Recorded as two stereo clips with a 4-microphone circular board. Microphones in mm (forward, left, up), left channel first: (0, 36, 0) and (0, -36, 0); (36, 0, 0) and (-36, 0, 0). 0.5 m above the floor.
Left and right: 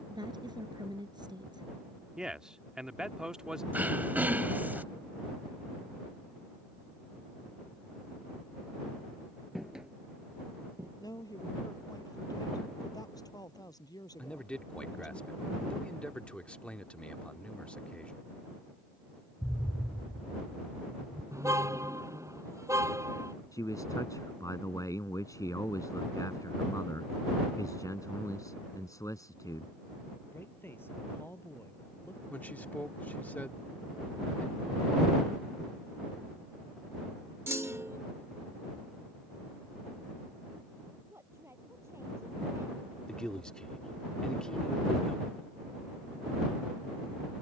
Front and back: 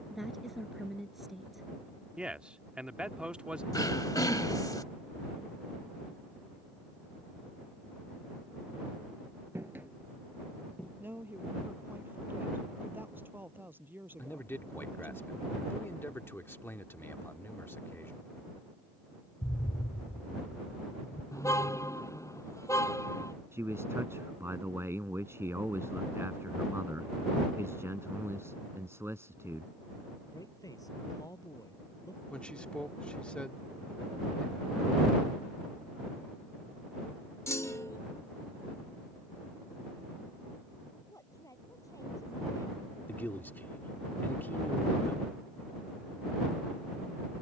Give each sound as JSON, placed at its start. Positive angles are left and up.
{"t": 0.1, "sound": "a woman speaking", "azimuth_deg": -90}
{"t": 2.2, "sound": "a man speaking", "azimuth_deg": -140}
{"t": 3.7, "sound": "throat clearing", "azimuth_deg": -25}
{"t": 9.6, "sound": "footsteps", "azimuth_deg": 180}
{"t": 11.0, "sound": "a woman speaking", "azimuth_deg": 120}
{"t": 14.2, "sound": "a man speaking", "azimuth_deg": 25}
{"t": 19.4, "sound": "an explosion", "azimuth_deg": -5}
{"t": 21.3, "sound": "a car horn", "azimuth_deg": -45}
{"t": 23.5, "sound": "a man speaking", "azimuth_deg": 130}
{"t": 30.3, "sound": "a man speaking", "azimuth_deg": 35}
{"t": 32.3, "sound": "a man speaking", "azimuth_deg": 55}
{"t": 37.5, "sound": "a clunk", "azimuth_deg": -40}
{"t": 41.1, "sound": "a woman speaking", "azimuth_deg": -35}
{"t": 43.1, "sound": "a man speaking", "azimuth_deg": 20}